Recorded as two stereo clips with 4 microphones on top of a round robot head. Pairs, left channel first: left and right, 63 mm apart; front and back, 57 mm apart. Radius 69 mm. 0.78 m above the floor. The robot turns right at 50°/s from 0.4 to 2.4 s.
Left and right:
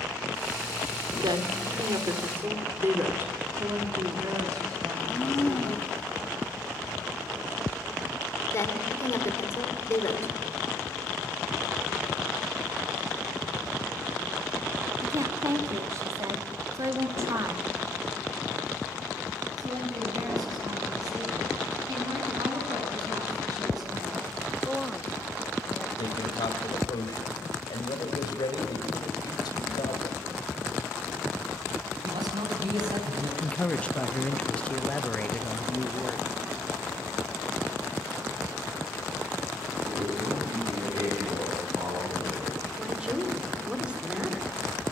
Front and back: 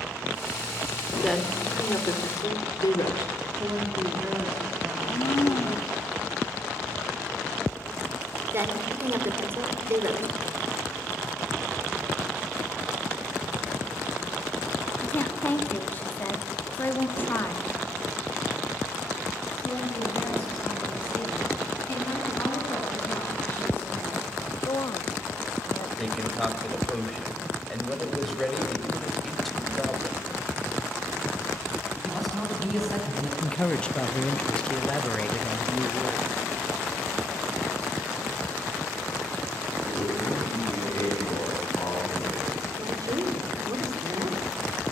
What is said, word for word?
Then bring up the full bigger. Then picking up the pencil, bigger. I can't paint it, she said, so I won't try. So when the embarrassed was on the receiver, he went to all the to take pictures and said, boring. They concocted a potion, and when it was ready, they put it into the goblet. Must not be a second. Encouraged by her interest, he elaborated on the new word.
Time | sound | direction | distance
1.2 | a woman speaking | 90° right | 2.5 m
3.5 | a woman speaking | 120° right | 2.5 m
4.9 | a blender | 25° left | 2.0 m
8.5 | a woman speaking | 135° left | 2.5 m
15.0 | a woman speaking | 55° right | 2 m
19.6 | a woman speaking | 60° right | 10 m
24.6 | a woman speaking | 5° left | 1.0 m
26.0 | a man speaking | 90° left | 3.5 m
32.0 | a man speaking | 90° right | 6 m
33.4 | a man speaking | 45° left | 0.8 m
39.9 | a man speaking | 50° right | 8.5 m
42.8 | a woman speaking | 165° right | 3 m